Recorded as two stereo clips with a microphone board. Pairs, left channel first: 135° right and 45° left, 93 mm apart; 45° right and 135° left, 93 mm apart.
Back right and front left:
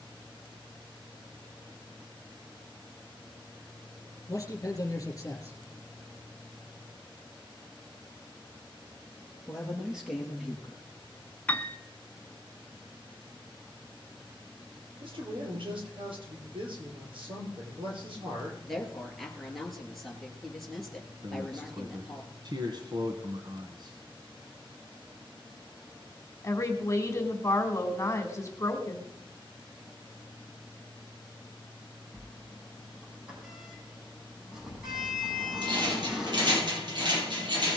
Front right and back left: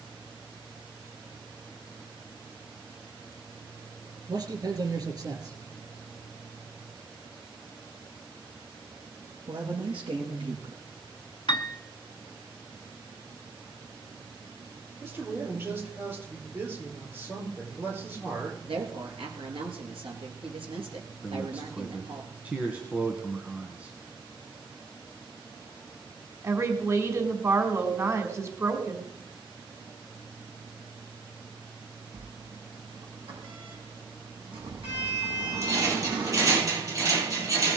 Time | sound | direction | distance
4.3 | a man speaking | 175° left | 5 m
9.5 | a man speaking | 130° left | 6.5 m
11.5 | a piano | 65° right | 0.9 m
15.0 | a man speaking | 70° left | 5 m
18.6 | a woman speaking | 140° left | 4 m
21.2 | a man speaking | 65° left | 1.6 m
26.4 | a woman speaking | straight behind | 2 m
32.1 | a sliding door | 130° left | 7 m
35.6 | a rattle | 80° left | 5 m